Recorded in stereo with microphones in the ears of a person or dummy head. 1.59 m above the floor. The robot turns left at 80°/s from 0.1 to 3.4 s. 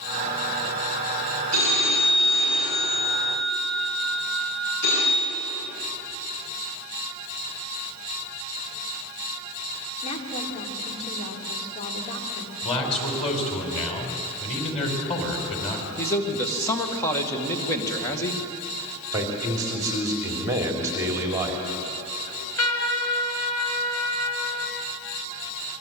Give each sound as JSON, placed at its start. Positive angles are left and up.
{"t": 1.5, "sound": "a phone ringing", "azimuth_deg": -95, "distance_m": 9.0}
{"t": 10.0, "sound": "a woman speaking", "side_deg": 40, "distance_m": 4.0}
{"t": 12.6, "sound": "a man speaking", "side_deg": 30, "distance_m": 5.5}
{"t": 16.0, "sound": "a man speaking", "side_deg": 20, "distance_m": 2.0}
{"t": 19.1, "sound": "a man speaking", "side_deg": -15, "distance_m": 3.5}
{"t": 22.3, "sound": "a trumpet", "side_deg": 20, "distance_m": 4.0}